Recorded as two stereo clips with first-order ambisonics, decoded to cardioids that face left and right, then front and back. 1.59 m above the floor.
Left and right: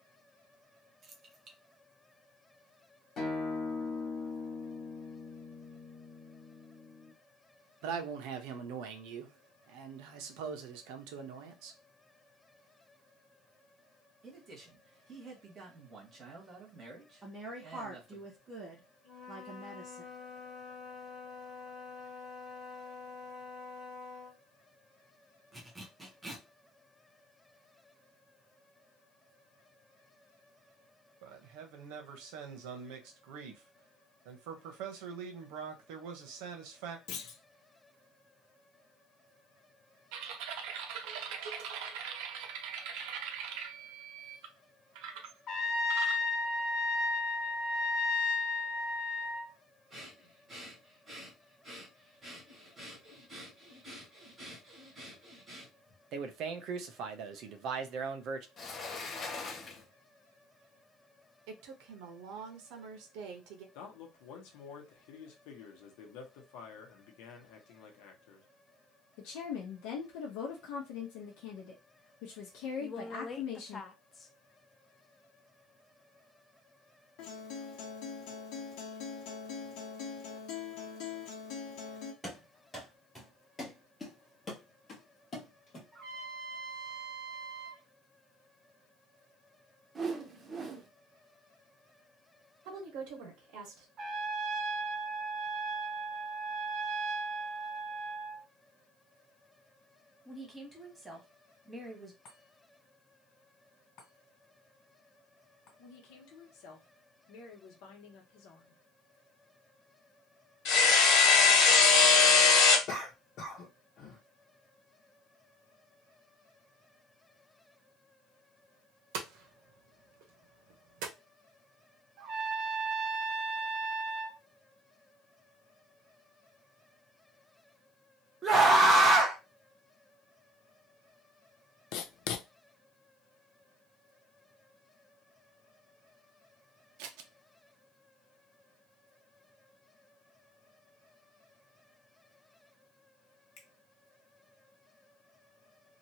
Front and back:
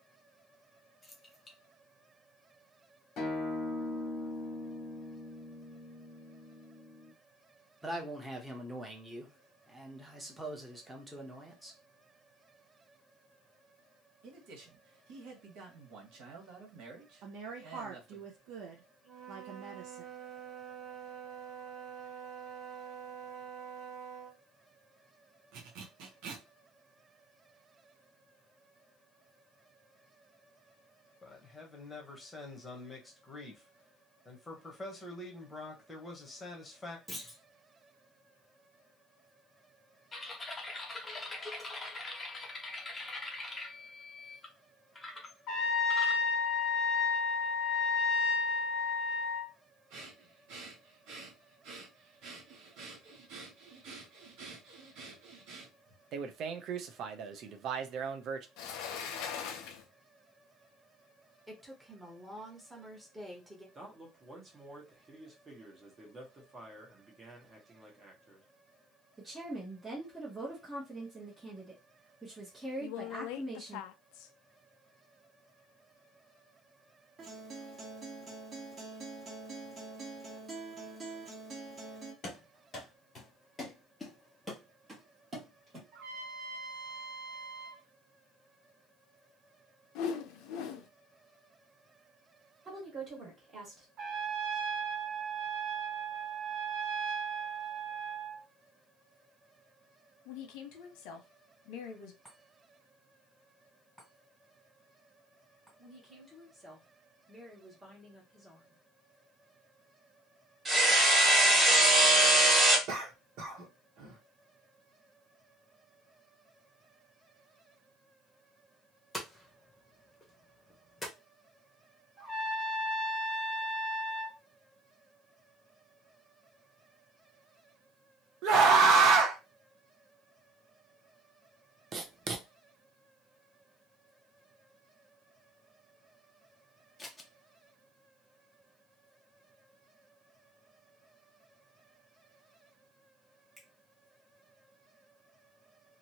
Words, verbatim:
But I won't have him annoying you, and I suppose it has come to annoyance. In addition, he had begotten one child out of marriage. A merry heart doeth good, like a medicine. But heaven never sends unmixed grief, and for Professor Liedenbrock there was a satisfaction. They would fain crucify those who devised their own virtue. It took him a long summer's day to get... Dot looked once more at the hideous figures as they left the fire and began acting like actors. The chairman then put a vote of confidence in the candidate, which was carried by acclamation. The facts. Go to work, asked. When he came to himself, Mary was... When he came to himself, Mary was binding up his arm.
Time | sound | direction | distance
1.0 | keys jangling | 65° right | 0.9 m
3.2 | a guitar | 40° left | 1.5 m
7.8 | a man speaking | 95° right | 0.8 m
14.2 | a man speaking | 160° right | 1.6 m
17.2 | a woman speaking | 160° right | 0.9 m
19.0 | a flute | 135° left | 1.4 m
25.5 | a zipper | 170° right | 0.8 m
31.2 | a man speaking | 80° right | 1.0 m
37.1 | a clunk | 90° left | 0.6 m
40.1 | typing on a keyboard | 80° right | 0.6 m
45.5 | a trumpet | 40° left | 1.1 m
49.9 | breathing | 170° right | 2 m
56.1 | a man speaking | 130° right | 0.6 m
58.6 | a sliding door | 25° left | 0.6 m
61.5 | a woman speaking | 95° right | 1.0 m
63.8 | a man speaking | 110° left | 1.1 m
69.2 | a woman speaking | 95° left | 0.9 m
72.8 | a woman speaking | 15° left | 0.5 m
77.2 | a guitar | 115° left | 1.1 m
82.2 | running footsteps | straight ahead | 1.8 m
85.9 | a trumpet | 165° right | 1.8 m
90.0 | a whoosh | 20° right | 0.6 m
92.7 | a woman speaking | 120° right | 1.4 m
94.0 | a trumpet | 140° right | 1.0 m
100.2 | a woman speaking | 10° right | 1.0 m
102.2 | a chime | 100° left | 2 m
105.8 | a woman speaking | 100° left | 1.2 m
110.7 | hammering | 110° left | 1.6 m
112.9 | a cough | 140° left | 1.1 m
119.1 | hammering | 85° right | 0.9 m
122.2 | a trumpet | 110° right | 1.0 m
128.4 | a scream | 150° right | 0.9 m
131.9 | writing | 115° left | 0.5 m
137.0 | scissors | 80° right | 0.5 m
143.6 | a finger snap | 105° left | 1.6 m